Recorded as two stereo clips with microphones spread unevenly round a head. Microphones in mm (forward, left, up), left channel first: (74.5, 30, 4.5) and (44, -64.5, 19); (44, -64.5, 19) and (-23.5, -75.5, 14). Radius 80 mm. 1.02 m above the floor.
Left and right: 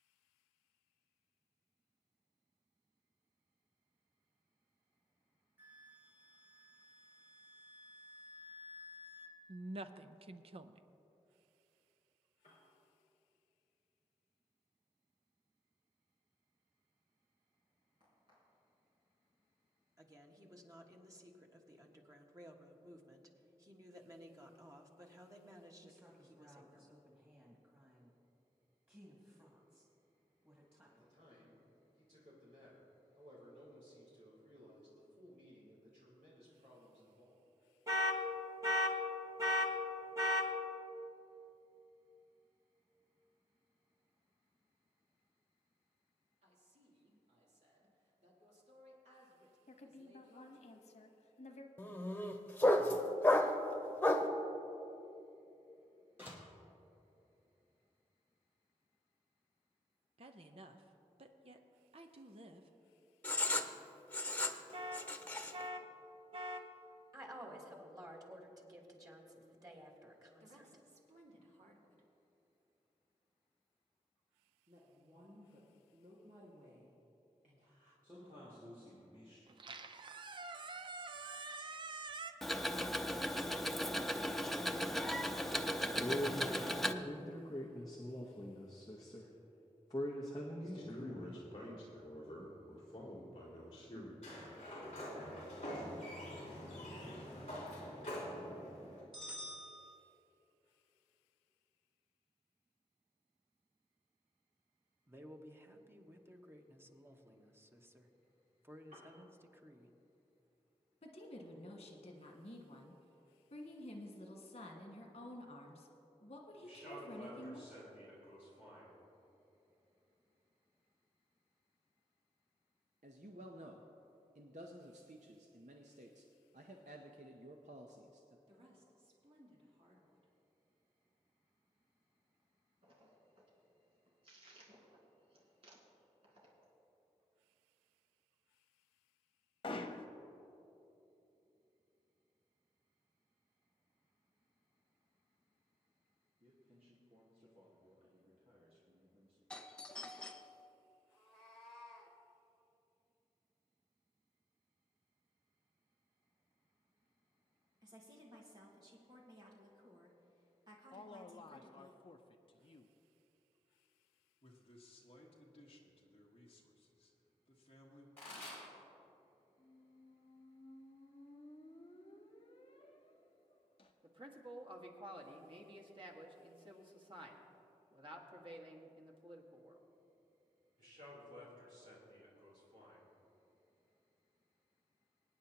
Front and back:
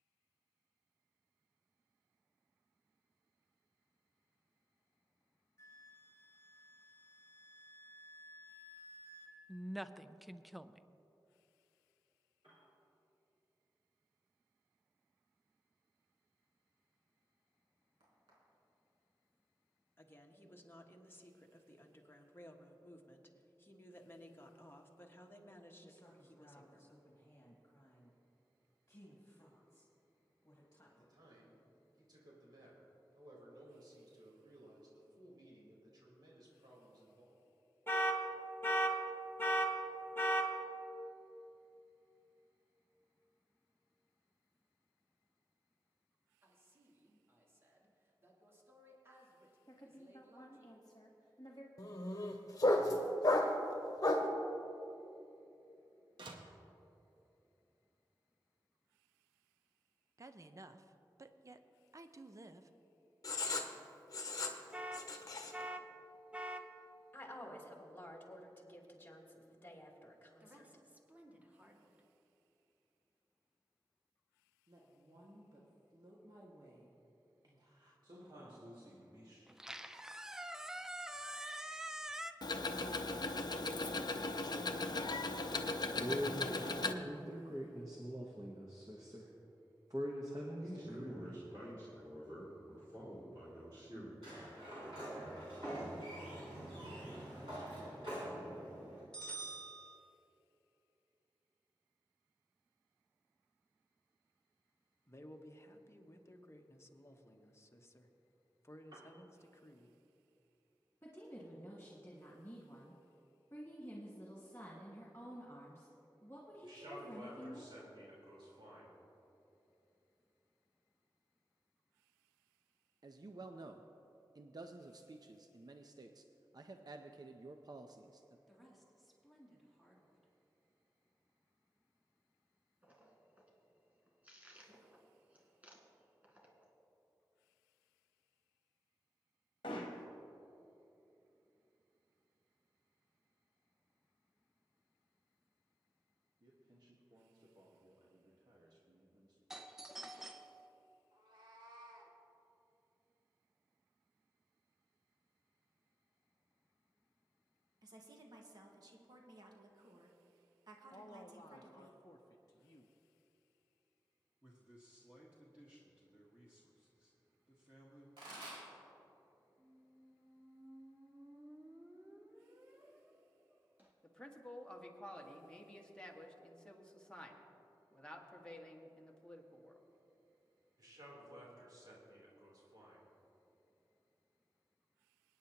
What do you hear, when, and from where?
5.6 s a flute: 40° right, 1.0 m
9.5 s a woman speaking: 85° right, 0.6 m
12.4 s a piano: 125° left, 4 m
18.0 s a crack: 170° right, 4 m
20.0 s a woman speaking: 50° right, 1.5 m
25.8 s a woman speaking: 40° right, 2 m
30.9 s a man speaking: 155° right, 4 m
37.9 s an alarm: 50° right, 1.3 m
46.4 s a man speaking: 120° right, 3 m
49.7 s a woman speaking: 70° left, 1.2 m
51.8 s a dog barking: 5° right, 1.1 m
56.2 s a door slam: 175° left, 1.0 m
60.2 s a woman speaking: 140° right, 0.7 m
63.2 s writing: 5° right, 1.0 m
64.7 s an alarm: 105° right, 0.8 m
67.1 s a woman speaking: 55° right, 3 m
70.4 s a woman speaking: 105° right, 2 m
74.7 s a woman speaking: 150° right, 1.7 m
78.0 s a man speaking: 175° right, 2.5 m
79.5 s a squeak: 90° right, 0.5 m
82.4 s ticking: 15° right, 0.7 m
85.9 s a man speaking: 135° left, 0.9 m
90.6 s a man speaking: 130° left, 4 m
94.2 s a sliding door: 130° left, 3.5 m
99.1 s a bell: 70° right, 2.5 m
105.1 s a man speaking: 40° right, 1.1 m
108.9 s a piano: 155° right, 2.5 m
111.0 s a woman speaking: 80° left, 1.5 m
116.6 s a man speaking: 170° left, 4 m
123.0 s a man speaking: 140° right, 0.6 m
128.5 s a woman speaking: 80° right, 3 m
132.8 s a splash: 100° right, 2.0 m
139.6 s hammering: 40° left, 0.9 m
146.4 s a man speaking: 155° right, 1.4 m
149.5 s a doorbell: 125° left, 0.5 m
151.1 s a cat meowing: 165° left, 1.1 m
157.8 s a woman speaking: 170° right, 1.4 m
160.9 s a man speaking: 55° left, 0.6 m
164.4 s a man speaking: 110° left, 1.3 m
168.2 s a pop: 150° left, 5 m
169.6 s a squeak: 115° left, 0.6 m
174.0 s a man speaking: 70° right, 1.7 m
180.8 s a man speaking: 140° right, 3 m